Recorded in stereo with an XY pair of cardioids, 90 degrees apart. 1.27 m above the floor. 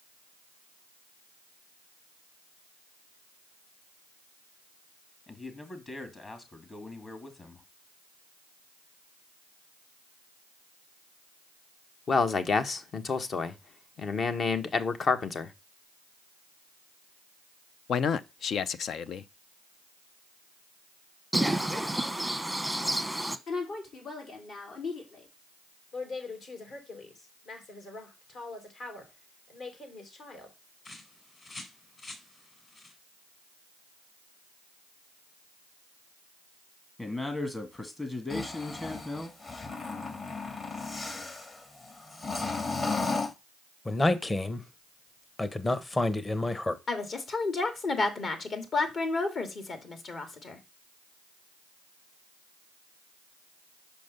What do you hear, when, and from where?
5.3 s a man speaking: 35° left, 2.5 m
12.1 s a man speaking: 50° left, 1.2 m
17.9 s a man speaking: 65° left, 0.6 m
21.3 s a bird: straight ahead, 0.9 m
23.5 s a woman speaking: 70° left, 4.5 m
25.9 s a woman speaking: 60° left, 4 m
30.9 s a bird: 40° left, 4 m
37.0 s a man speaking: 25° left, 1.7 m
38.3 s snoring: 35° left, 1.9 m
43.9 s a man speaking: 20° left, 1.0 m
46.9 s a woman speaking: 55° left, 2.5 m